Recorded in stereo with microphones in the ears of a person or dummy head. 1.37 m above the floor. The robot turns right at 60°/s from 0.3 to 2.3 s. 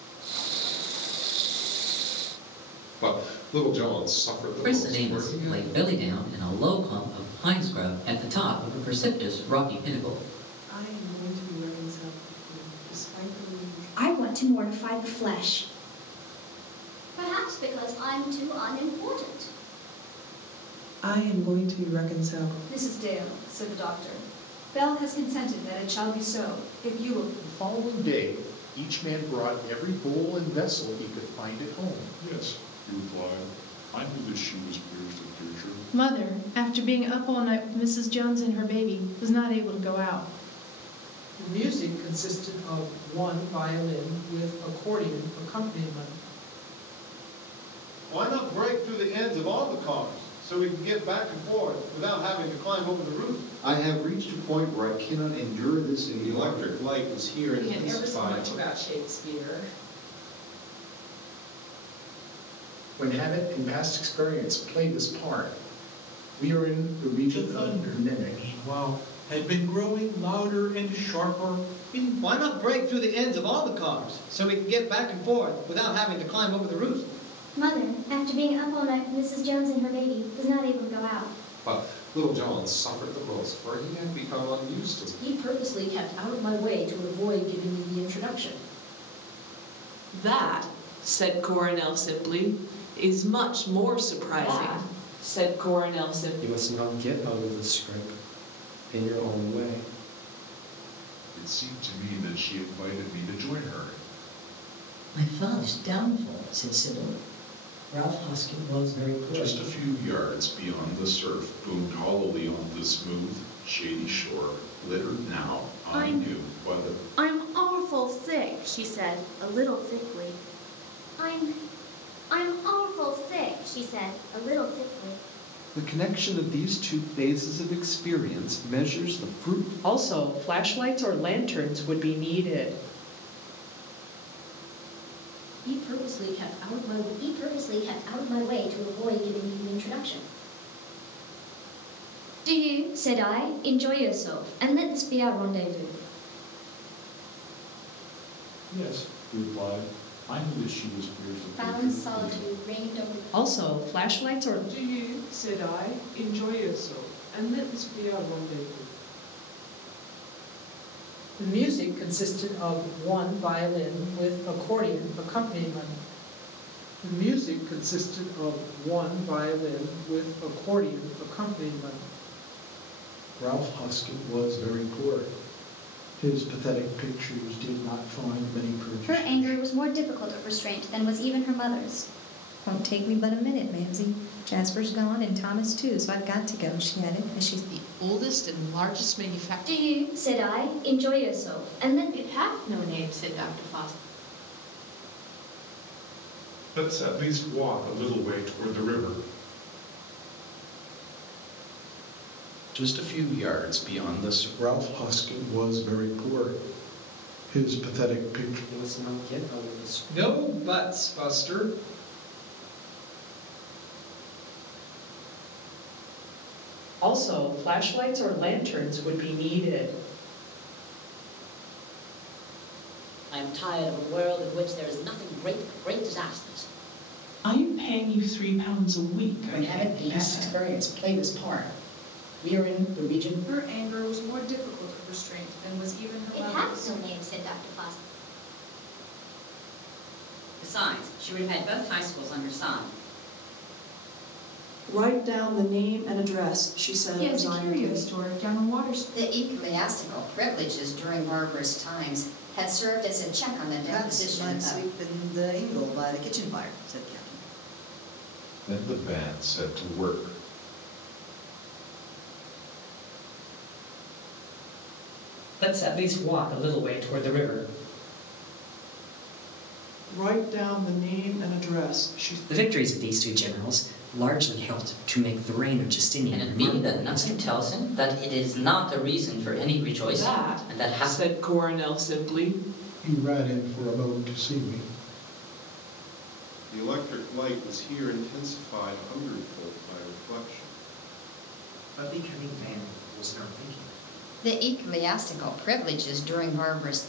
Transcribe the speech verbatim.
Well, Little John suffered the most. Chrysonemus lay belly down in a low clump of pine scrub at the top of a precipitous rocky pinnacle. I am going to be reconciled with you, despite the relief. I want to mortify the flesh. Perhaps because I'm too unimportant. I am going to be reconciled. Missus Dale, said the doctor, Belle has consented that it shall be so, if you will. The following day, each man brought every bowl and vessel he could find at home. Yes, he replied. I knew that she was pierced with torture. Mother, after being up all night with Missus Jones and her baby, was not able to go out. The music consisted of one violin with accordion accompaniment. Why not break through the ends of all the cars so we can get back and forth without having to climb over the roof? I have reached a point where I cannot endure this anymore. The electric light was here and ever so much about Shakespeare. When habit and past experience play this part, we are in the region the thunder, of Nemec. Meanwhile, had been growing louder and sharper. Why not break through the ends of all the cars so we can get back and forth without having to climb over the roofs? Mother, after being up all night with Missus Jones and her baby, was not able to go out. But Little John suffered the most, for he had become unused to it. He purposely kept out of my way to avoid giving me the introduction. That, said Coronel simply, is much more surprising, that, said Coronel simply. You must not get out of the scrape in your own way. It seemed to me that she invited me to join her. My father's downfall, said Sybil. Ralph Hoskin was very poor. Just a few yards beyond the surf boomed hollowly on the smooth, shady shore, littered now, I I'm, knew, by the... I'm awful sick, she said, a little thickly. I'm... I'm awful sick, she said, a little thickly. The connection of these two phases of experience measures the fruit. Also, flashlights or lanterns would be needed. He purposely kept out of my he purposely kept out of my way to avoid giving me the introduction. Do you, said I, enjoy yourself, and let this be our rendezvous? Yes, he replied. I knew that she was pierced with Fallon's solitude reigned over. Also, flashlights or... Do you, said I, enjoy yourself, and let this be our rendezvous? The music consisted of one violin with accordion accompaniment. The music consisted of one violin with accordion accompaniment. Ralph Hoskin was very poor. His pathetic pictures did not find many purchasers. Her anger was more difficult of restraint than was even her mother's. Won't take me but a minute, Mamsie. Jasper's gone and Thomas too, so I've got to go, she added, as she's the oldest and largest manufacturer. Do you, said I, enjoy yourself, and then... It hath no name, said Doctor Foster. Let's at least walk a little way toward the river. Just a few yards beyond this, Ralph Hoskin was very poor. His pathetic picture was not yet out of this. No buts, Buster. Also, flashlights or lanterns would be needed. I am tired of a world in which there is nothing great but great disasters. I am paying you three pounds a week. When habit and past experience play this part, we are in the region. Her anger was more difficult of restraint than was even her mother's. It had no name, said Doctor Foster. Besides, she would have had both high schools on her side. Write down the name and address, she said. Yes, a curio store down on Water Street. The ecclesiastical privileges during barbarous times had served as a check on the deposition. Perhaps sleep in the ingle by the kitchen fire, said the captain. Then the band set to work. Let's at least walk a little way toward the river. Write down the name and address. She... The victories of these two generals largely helped to make the reign of Justinian. And me that nothing tells him that it is not a reason for any rejoicing. That, and that has said Coronel simply. You ran in for a moment to see me. The electric light was here intensified a hundredfold by reflection. A becoming man was not thinking. The ecclesiastical privileges during barbarous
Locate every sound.
3.0 s a man speaking: 50° left (ahead or behind), 0.8 m
4.6 s a man speaking: 60° right (ahead or behind), 1.6 m
10.7 s a woman speaking: 50° right (ahead or behind), 1.8 m
14.0 s a woman speaking: 65° left (ahead or behind), 1.2 m
17.2 s a woman speaking: 75° right (ahead or behind), 0.8 m
21.0 s a woman speaking: 15° right (ahead or behind), 0.7 m
22.7 s a woman speaking: 10° left (ahead or behind), 1.5 m
27.4 s a man speaking: 25° left (ahead or behind), 0.6 m
32.2 s a man speaking: 60° left (ahead or behind), 0.7 m
35.9 s a woman speaking: 40° left (ahead or behind), 0.7 m
41.4 s a woman speaking: centre (ahead or behind), 1.3 m
48.1 s a man speaking: 45° right (ahead or behind), 1.8 m
53.6 s a man speaking: 20° right (ahead or behind), 1.9 m
56.2 s a man speaking: 40° right (ahead or behind), 0.9 m
57.5 s a woman speaking: 80° right, 1.6 m
63.0 s a man speaking: 60° right (ahead or behind), 1.9 m
67.3 s a man speaking: 10° left (ahead or behind), 0.9 m
72.2 s a man speaking: 45° right (ahead or behind), 0.8 m
77.6 s a woman speaking: 20° right (ahead or behind), 1.5 m
81.7 s a man speaking: 10° right (ahead or behind), 1.1 m
85.2 s a woman speaking: 15° right (ahead or behind), 1.2 m
90.1 s a woman speaking: 60° right (ahead or behind), 0.8 m
94.3 s a woman speaking: 20° left (ahead or behind), 1.1 m
96.4 s a man speaking: 50° right (ahead or behind), 0.7 m
101.3 s a man speaking: 10° right (ahead or behind), 0.8 m
105.1 s a man speaking: 40° right (ahead or behind), 1.8 m
107.9 s a man speaking: 50° right (ahead or behind), 1.4 m
109.3 s a man speaking: 75° right (ahead or behind), 1.4 m
115.9 s a woman speaking: 40° right (ahead or behind), 0.5 m
121.2 s a woman speaking: 40° left (ahead or behind), 0.8 m
125.8 s a man speaking: 10° left (ahead or behind), 0.6 m
129.8 s a woman speaking: 5° left (ahead or behind), 0.5 m
135.6 s a woman speaking: 85° right, 1.8 m
137.2 s a woman speaking: centre (ahead or behind), 2.0 m
142.5 s a woman speaking: 60° right (ahead or behind), 0.7 m
148.7 s a man speaking: 25° left (ahead or behind), 0.7 m
151.4 s a woman speaking: 10° left (ahead or behind), 0.7 m
153.3 s a woman speaking: 55° left (ahead or behind), 0.5 m
154.7 s a woman speaking: 65° left (ahead or behind), 0.9 m
161.4 s a woman speaking: 5° left (ahead or behind), 1.9 m
167.0 s a woman speaking: centre (ahead or behind), 0.5 m
173.4 s a man speaking: 15° left (ahead or behind), 0.6 m
179.1 s a woman speaking: 15° left (ahead or behind), 0.7 m
182.7 s a woman speaking: 50° left (ahead or behind), 0.5 m
187.7 s a woman speaking: 75° right (ahead or behind), 0.5 m
189.7 s a woman speaking: 45° right (ahead or behind), 1.6 m
192.1 s a woman speaking: 40° right (ahead or behind), 1.1 m
196.8 s a man speaking: 65° right (ahead or behind), 1.9 m
202.8 s a man speaking: centre (ahead or behind), 0.9 m
204.6 s a man speaking: 60° right (ahead or behind), 0.6 m
208.7 s a man speaking: 55° left (ahead or behind), 1.3 m
210.1 s a woman speaking: 55° right (ahead or behind), 1.1 m
217.0 s a woman speaking: 45° right (ahead or behind), 1.9 m
223.3 s a man speaking: centre (ahead or behind), 0.9 m
227.4 s a woman speaking: 30° left (ahead or behind), 1.0 m
229.5 s a man speaking: 35° right (ahead or behind), 1.5 m
233.5 s a woman speaking: 55° right (ahead or behind), 0.9 m
236.3 s a woman speaking: 85° right, 1.5 m
240.6 s a woman speaking: 80° right, 1.7 m
244.9 s a woman speaking: 20° right (ahead or behind), 0.9 m
247.2 s a woman speaking: 75° right (ahead or behind), 1.8 m
249.1 s a woman speaking: 20° right (ahead or behind), 1.6 m
253.8 s a man speaking: 55° right (ahead or behind), 0.6 m
258.7 s a man speaking: 20° left (ahead or behind), 1.2 m
265.6 s a man speaking: 40° left (ahead or behind), 1.4 m
270.1 s a woman speaking: 45° left (ahead or behind), 0.9 m
272.5 s a man speaking: 25° right (ahead or behind), 0.8 m
276.3 s a man speaking: centre (ahead or behind), 1.6 m
280.1 s a woman speaking: 70° right (ahead or behind), 1.1 m
283.0 s a man speaking: 5° right (ahead or behind), 1.0 m
286.7 s a man speaking: 55° left (ahead or behind), 0.8 m
292.0 s a man speaking: 75° right (ahead or behind), 1.5 m
294.4 s a woman speaking: 45° left (ahead or behind), 0.6 m